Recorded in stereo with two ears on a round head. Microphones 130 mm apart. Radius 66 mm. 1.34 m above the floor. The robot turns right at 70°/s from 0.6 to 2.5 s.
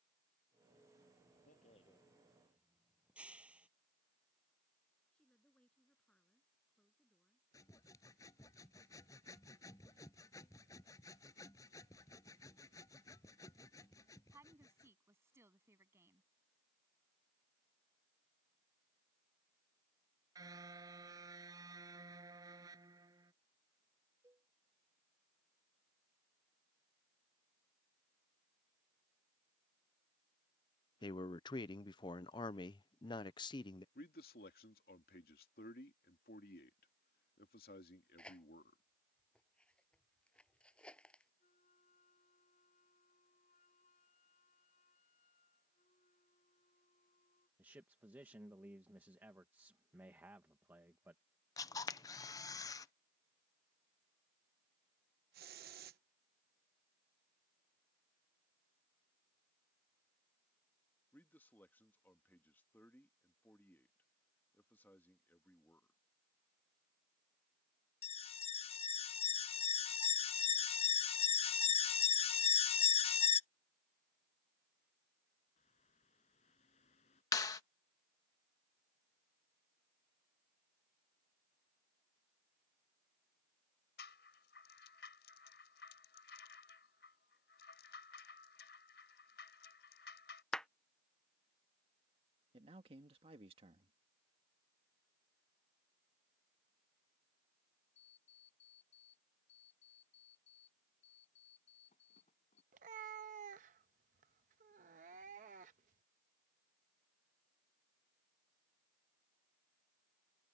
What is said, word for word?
Hide-and-go-seek was still the favorite game. They were retreating before an army not exceeding the... Read the selections on pages thirty and forty-eight, emphasizing every word. The ship's position believes Missus Everts may have the plague, but... Read the selections on pages thirty and forty-eight, emphasizing every word. It now came to Spivey's turn.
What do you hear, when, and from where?
1.5 s a rattle: 65° left (ahead or behind); by 3.7 s 10° right (ahead or behind)
5.1 s a woman speaking: 5° left (ahead or behind)
7.5 s sawing: 20° left (ahead or behind)
14.3 s a woman speaking: 20° right (ahead or behind)
20.4 s a car horn: 25° right (ahead or behind)
24.2 s a cowbell: 20° right (ahead or behind)
31.0 s a man speaking: 35° left (ahead or behind)
34.0 s a man speaking: 75° left (ahead or behind)
38.2 s tearing paper: 10° left (ahead or behind)
41.4 s a flute: 50° left (ahead or behind)
47.6 s a man speaking: 15° right (ahead or behind)
51.6 s a camera shutter: 25° left (ahead or behind)
55.3 s a hiss: 70° right (ahead or behind)
61.1 s a man speaking: 15° left (ahead or behind)
68.0 s an alarm: 45° left (ahead or behind)
75.6 s a bird: 50° left (ahead or behind)
77.3 s a clap: 25° left (ahead or behind)
84.0 s a rattle: 85° left
90.5 s a clap: 5° left (ahead or behind)
92.5 s a man speaking: 40° right (ahead or behind)
98.0 s an alarm clock: 50° left (ahead or behind)
102.7 s a cat meowing: 55° right (ahead or behind)